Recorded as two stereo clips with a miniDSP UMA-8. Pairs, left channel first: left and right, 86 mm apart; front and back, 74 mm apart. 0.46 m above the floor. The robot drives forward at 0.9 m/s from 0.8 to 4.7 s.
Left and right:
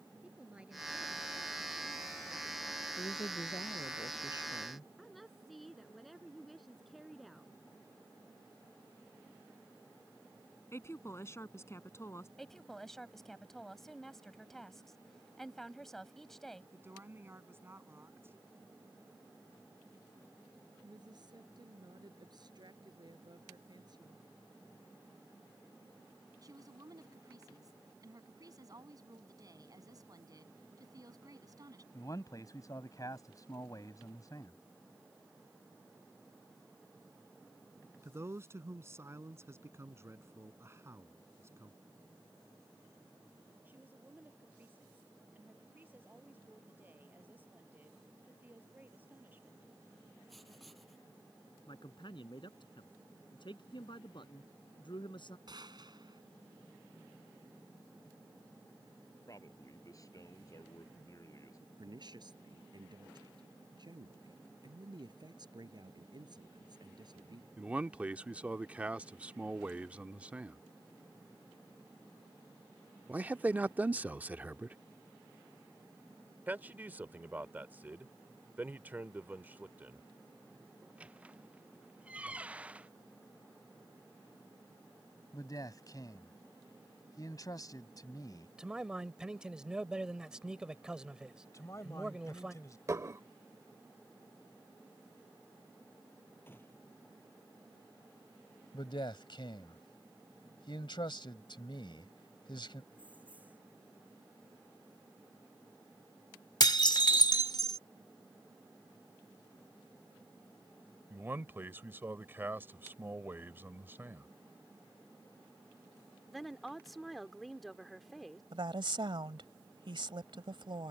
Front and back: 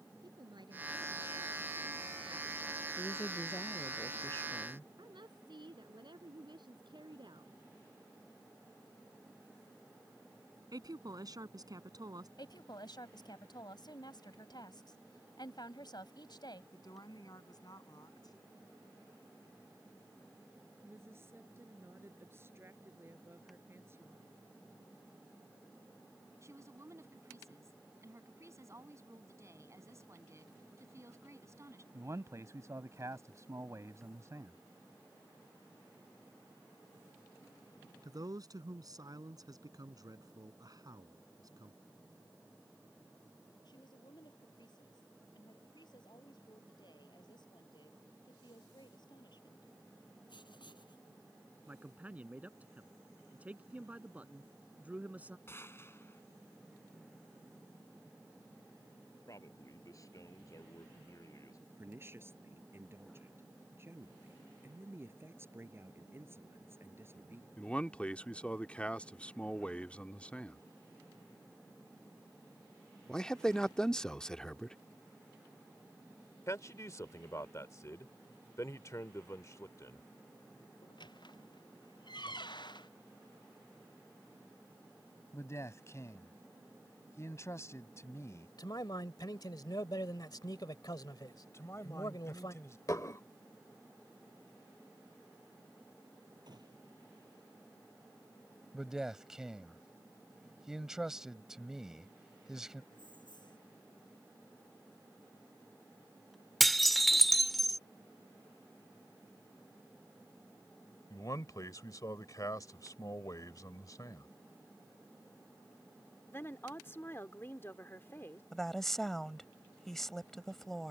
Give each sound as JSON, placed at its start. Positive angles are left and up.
{"t": 0.2, "sound": "a woman speaking", "azimuth_deg": -165}
{"t": 3.0, "sound": "a woman speaking", "azimuth_deg": 55}
{"t": 5.0, "sound": "a woman speaking", "azimuth_deg": 180}
{"t": 10.7, "sound": "a woman speaking", "azimuth_deg": 150}
{"t": 12.4, "sound": "a woman speaking", "azimuth_deg": 5}
{"t": 16.7, "sound": "a woman speaking", "azimuth_deg": -25}
{"t": 20.8, "sound": "a woman speaking", "azimuth_deg": -125}
{"t": 26.4, "sound": "a woman speaking", "azimuth_deg": -130}
{"t": 31.9, "sound": "a man speaking", "azimuth_deg": 135}
{"t": 38.0, "sound": "a man speaking", "azimuth_deg": -145}
{"t": 43.6, "sound": "a woman speaking", "azimuth_deg": -20}
{"t": 50.3, "sound": "writing", "azimuth_deg": 0}
{"t": 51.7, "sound": "a man speaking", "azimuth_deg": 110}
{"t": 55.5, "sound": "a gunshot", "azimuth_deg": -55}
{"t": 59.3, "sound": "a man speaking", "azimuth_deg": 45}
{"t": 61.8, "sound": "a woman speaking", "azimuth_deg": -120}
{"t": 67.6, "sound": "a man speaking", "azimuth_deg": -45}
{"t": 73.1, "sound": "a man speaking", "azimuth_deg": -65}
{"t": 76.5, "sound": "a man speaking", "azimuth_deg": -25}
{"t": 80.8, "sound": "a squeak", "azimuth_deg": -15}
{"t": 85.3, "sound": "a man speaking", "azimuth_deg": 50}
{"t": 88.6, "sound": "a man speaking", "azimuth_deg": -10}
{"t": 91.5, "sound": "a man speaking", "azimuth_deg": 45}
{"t": 92.9, "sound": "dishes clattering", "azimuth_deg": -40}
{"t": 96.5, "sound": "a gunshot", "azimuth_deg": 155}
{"t": 98.7, "sound": "a man speaking", "azimuth_deg": 95}
{"t": 102.9, "sound": "keys jangling", "azimuth_deg": -15}
{"t": 106.6, "sound": "dishes clattering", "azimuth_deg": 90}
{"t": 111.1, "sound": "a man speaking", "azimuth_deg": -30}
{"t": 116.3, "sound": "a woman speaking", "azimuth_deg": 5}
{"t": 118.5, "sound": "a woman speaking", "azimuth_deg": -85}